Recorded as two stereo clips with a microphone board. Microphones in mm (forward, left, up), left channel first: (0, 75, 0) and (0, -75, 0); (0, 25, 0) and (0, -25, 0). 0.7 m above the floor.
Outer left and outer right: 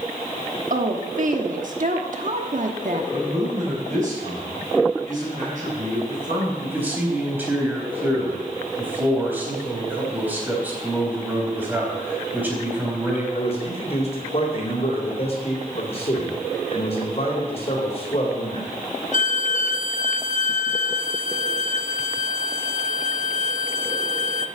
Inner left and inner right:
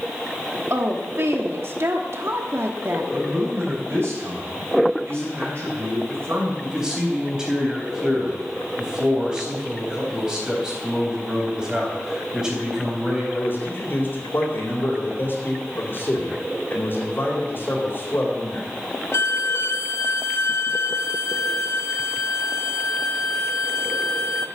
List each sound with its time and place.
0.7 s a woman speaking: 60° right (ahead or behind), 1.0 m
3.1 s a man speaking: 60° right (ahead or behind), 4 m
6.6 s a man speaking: 10° right (ahead or behind), 4 m
13.3 s a man speaking: 45° left (ahead or behind), 2.5 m
19.1 s a violin: 55° left (ahead or behind), 0.7 m